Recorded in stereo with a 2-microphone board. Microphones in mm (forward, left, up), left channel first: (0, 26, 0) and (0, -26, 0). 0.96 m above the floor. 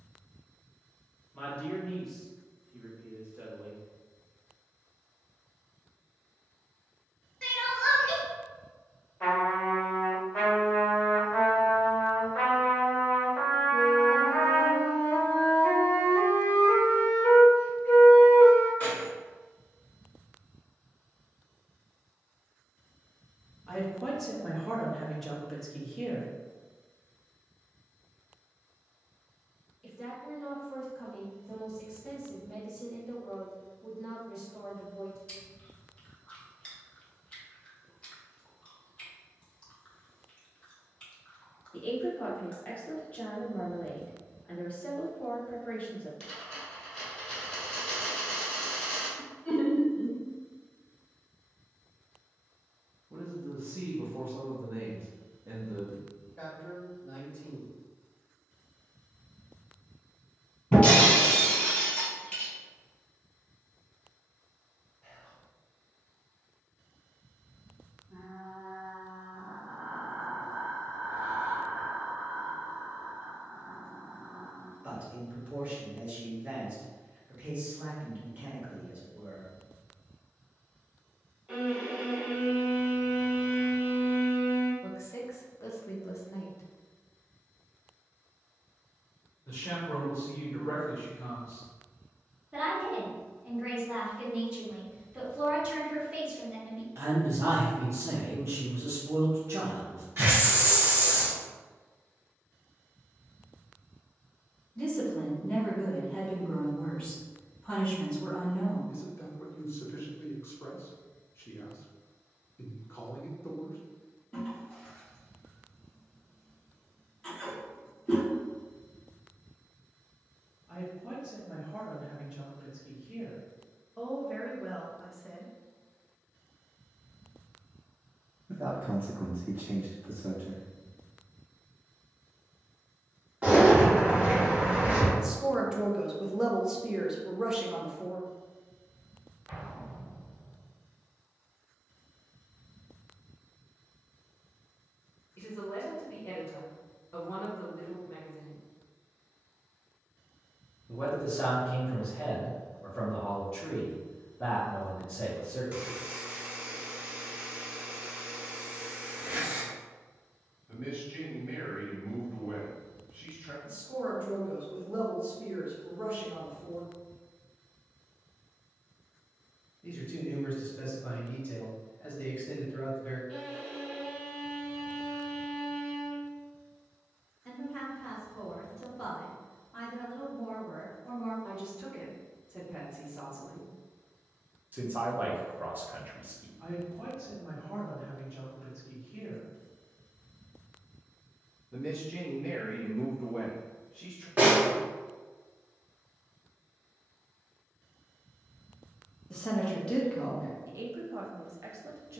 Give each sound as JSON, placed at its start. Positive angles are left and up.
{"t": 1.3, "sound": "a man speaking", "side_deg": 35, "distance_m": 0.9}
{"t": 7.4, "sound": "crying", "side_deg": 15, "distance_m": 1.3}
{"t": 9.2, "sound": "a trumpet", "side_deg": 30, "distance_m": 1.3}
{"t": 13.7, "sound": "a flute", "side_deg": 35, "distance_m": 0.5}
{"t": 18.8, "sound": "keys jangling", "side_deg": 35, "distance_m": 1.2}
{"t": 23.7, "sound": "a woman speaking", "side_deg": 0, "distance_m": 0.9}
{"t": 29.8, "sound": "a woman speaking", "side_deg": -5, "distance_m": 1.4}
{"t": 35.3, "sound": "chewing", "side_deg": 25, "distance_m": 0.7}
{"t": 41.7, "sound": "a woman speaking", "side_deg": 30, "distance_m": 1.0}
{"t": 46.2, "sound": "a dropped coin", "side_deg": 10, "distance_m": 1.6}
{"t": 49.2, "sound": "laughter", "side_deg": 25, "distance_m": 0.5}
{"t": 53.1, "sound": "a man speaking", "side_deg": -45, "distance_m": 0.5}
{"t": 56.4, "sound": "a man speaking", "side_deg": 20, "distance_m": 1.4}
{"t": 60.7, "sound": "breaking glass", "side_deg": 25, "distance_m": 1.8}
{"t": 65.0, "sound": "whispering", "side_deg": 20, "distance_m": 1.3}
{"t": 68.1, "sound": "frying", "side_deg": -40, "distance_m": 0.8}
{"t": 74.8, "sound": "a man speaking", "side_deg": -30, "distance_m": 1.2}
{"t": 81.5, "sound": "a violin", "side_deg": -20, "distance_m": 1.6}
{"t": 84.8, "sound": "a woman speaking", "side_deg": 65, "distance_m": 0.5}
{"t": 89.5, "sound": "a man speaking", "side_deg": 50, "distance_m": 0.9}
{"t": 92.5, "sound": "a woman speaking", "side_deg": -25, "distance_m": 1.2}
{"t": 97.0, "sound": "a man speaking", "side_deg": -60, "distance_m": 0.6}
{"t": 100.2, "sound": "a hiss", "side_deg": -45, "distance_m": 1.1}
{"t": 104.8, "sound": "a woman speaking", "side_deg": 15, "distance_m": 1.6}
{"t": 108.9, "sound": "a man speaking", "side_deg": 55, "distance_m": 0.7}
{"t": 114.3, "sound": "a toilet flushing", "side_deg": 10, "distance_m": 1.2}
{"t": 120.7, "sound": "a woman speaking", "side_deg": -20, "distance_m": 0.9}
{"t": 124.0, "sound": "a woman speaking", "side_deg": 0, "distance_m": 0.7}
{"t": 128.5, "sound": "a man speaking", "side_deg": -40, "distance_m": 1.2}
{"t": 133.4, "sound": "a zipper", "side_deg": -30, "distance_m": 1.0}
{"t": 135.2, "sound": "a woman speaking", "side_deg": -10, "distance_m": 0.5}
{"t": 139.5, "sound": "an explosion", "side_deg": -20, "distance_m": 1.3}
{"t": 145.4, "sound": "a woman speaking", "side_deg": 45, "distance_m": 0.9}
{"t": 150.9, "sound": "a man speaking", "side_deg": 20, "distance_m": 0.8}
{"t": 155.7, "sound": "a buzzer", "side_deg": -35, "distance_m": 0.8}
{"t": 160.7, "sound": "a man speaking", "side_deg": -30, "distance_m": 1.5}
{"t": 163.7, "sound": "a woman speaking", "side_deg": -30, "distance_m": 1.5}
{"t": 169.8, "sound": "a man speaking", "side_deg": 30, "distance_m": 0.8}
{"t": 173.3, "sound": "a violin", "side_deg": 10, "distance_m": 1.2}
{"t": 177.4, "sound": "a woman speaking", "side_deg": 5, "distance_m": 1.5}
{"t": 181.4, "sound": "a woman speaking", "side_deg": -20, "distance_m": 1.0}
{"t": 184.7, "sound": "a man speaking", "side_deg": -40, "distance_m": 0.6}
{"t": 186.6, "sound": "a woman speaking", "side_deg": -35, "distance_m": 0.8}
{"t": 191.7, "sound": "a man speaking", "side_deg": 0, "distance_m": 0.9}
{"t": 194.4, "sound": "a snare drum", "side_deg": -30, "distance_m": 0.9}
{"t": 199.3, "sound": "a woman speaking", "side_deg": 20, "distance_m": 0.5}
{"t": 200.7, "sound": "a woman speaking", "side_deg": -60, "distance_m": 0.5}